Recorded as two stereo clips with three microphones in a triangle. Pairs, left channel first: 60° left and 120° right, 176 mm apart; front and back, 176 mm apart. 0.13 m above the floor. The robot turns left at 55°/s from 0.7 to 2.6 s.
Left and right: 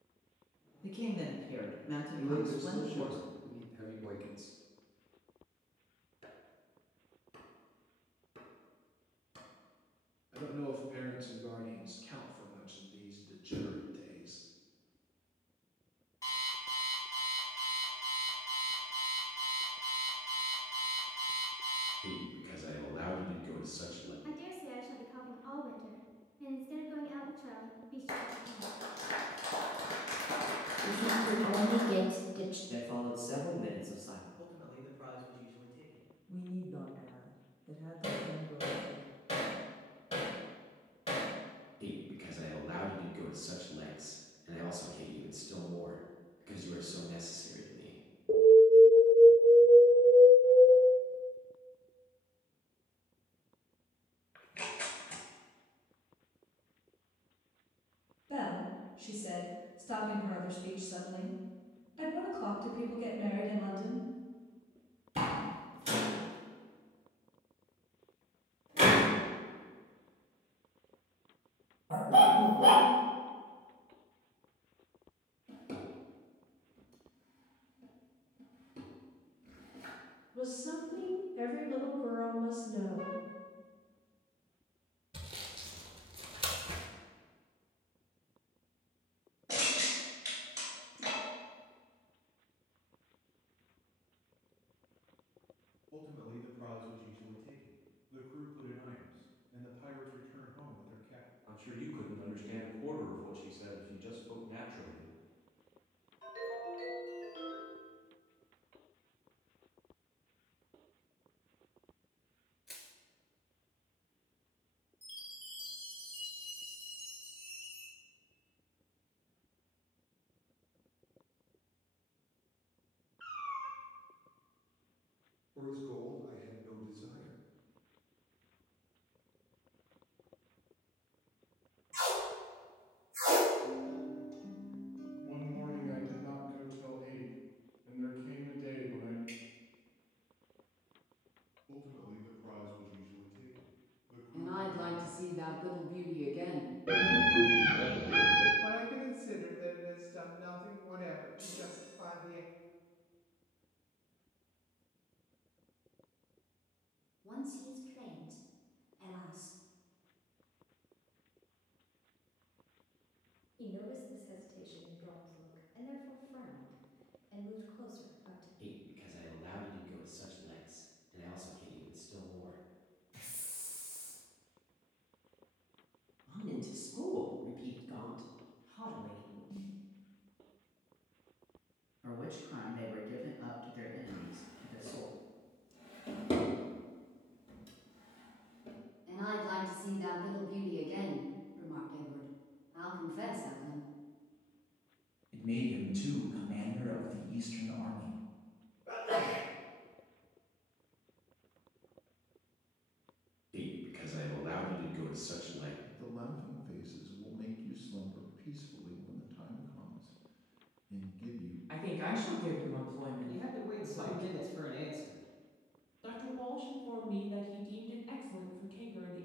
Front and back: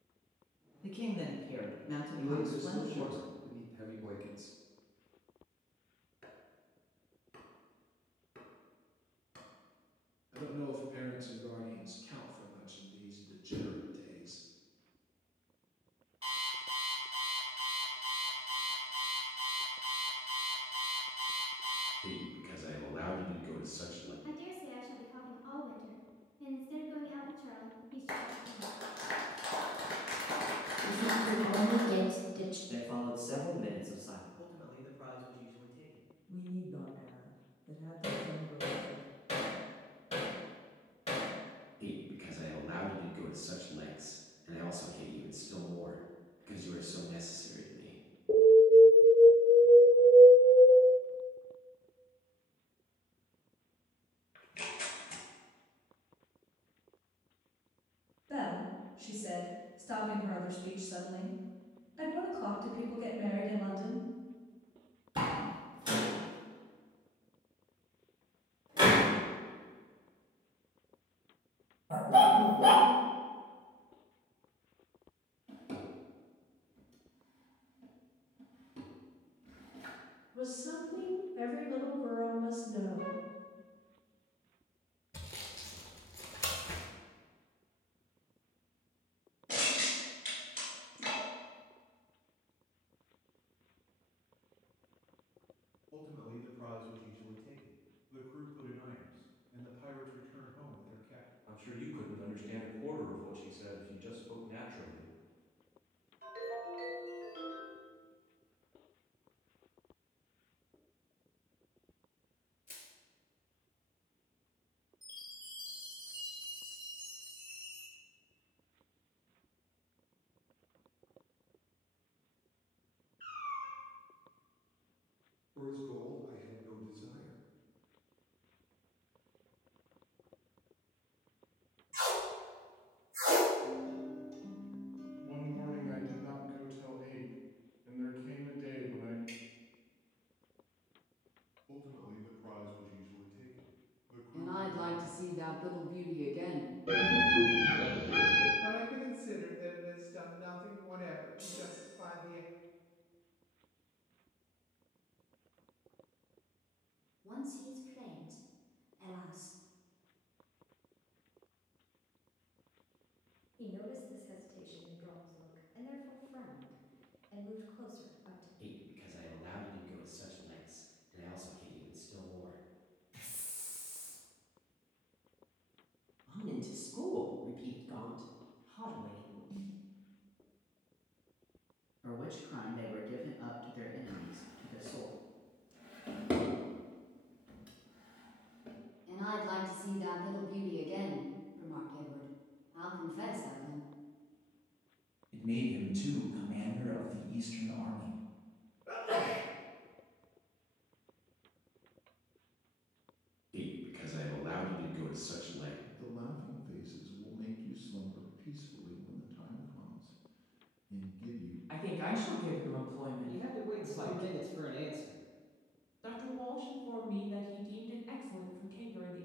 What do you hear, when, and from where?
0.8 s a woman speaking: 80° left, 1.1 m; by 3.2 s 20° right, 1.1 m
2.2 s a man speaking: straight behind, 1.2 m; by 4.5 s 155° left, 1.2 m
6.2 s chopping: 80° right, 1.3 m
10.3 s a man speaking: 170° left, 1.2 m
13.5 s a whoosh: 145° left, 1.4 m
16.2 s an alarm clock: 125° left, 1.1 m
22.0 s a man speaking: 55° left, 1.1 m
24.2 s a woman speaking: 35° right, 1.1 m
28.1 s a clap: 90° right, 1.6 m
30.8 s a woman speaking: 170° left, 1.2 m
32.7 s a man speaking: 110° right, 1.1 m
34.4 s a man speaking: 130° right, 1.3 m
36.3 s a woman speaking: 25° right, 1.3 m
38.0 s hammering: 30° left, 0.8 m
41.8 s a man speaking: 130° right, 1.1 m
48.3 s an alarm: 160° right, 1.4 m
54.4 s tearing paper: 25° right, 0.6 m
58.3 s a woman speaking: 120° right, 1.7 m
65.2 s a door slam: 130° right, 1.4 m
71.9 s a dog barking: 165° right, 1.7 m
75.5 s a drawer: 140° right, 1.4 m
80.3 s a woman speaking: 125° right, 1.7 m
83.0 s a flute: 175° right, 1.2 m
85.1 s sawing: 70° right, 0.6 m
89.5 s crushing: 175° left, 1.7 m
95.9 s a man speaking: 160° right, 1.8 m
101.5 s a man speaking: 165° right, 1.8 m
106.2 s a ringtone: 175° right, 2.0 m
112.7 s crushing: 30° right, 0.6 m
115.0 s a chime: 135° right, 1.2 m
123.2 s a cat meowing: 145° left, 1.2 m
125.5 s a man speaking: 165° right, 1.6 m
131.9 s tape being pulled: 150° right, 0.8 m
133.6 s a guitar: 145° left, 1.2 m
135.2 s a man speaking: 105° left, 1.6 m
139.3 s dripping: 160° left, 1.3 m
141.7 s a man speaking: 160° right, 1.9 m
144.3 s a woman speaking: 175° right, 1.3 m
146.9 s a scream: 165° left, 1.4 m
148.6 s a woman speaking: 125° left, 1.9 m
151.4 s a chime: 175° right, 1.6 m
157.2 s a woman speaking: 135° left, 1.2 m
163.6 s a woman speaking: 55° left, 1.3 m
168.6 s a man speaking: 165° right, 2.0 m
173.1 s a hiss: 170° right, 1.3 m
176.3 s a woman speaking: 155° right, 2.0 m
179.5 s a snare drum: 120° left, 0.7 m
182.0 s a man speaking: 55° right, 1.2 m
184.1 s a drawer: 100° left, 0.9 m
189.1 s a woman speaking: 170° right, 1.9 m
195.3 s a man speaking: 145° left, 1.8 m
198.9 s a sneeze: 65° left, 1.7 m
203.5 s a man speaking: 150° right, 1.2 m
205.8 s a man speaking: 25° right, 1.1 m
211.7 s a woman speaking: 90° right, 1.2 m
213.3 s a man speaking: 175° right, 1.4 m
216.0 s a woman speaking: 50° left, 1.3 m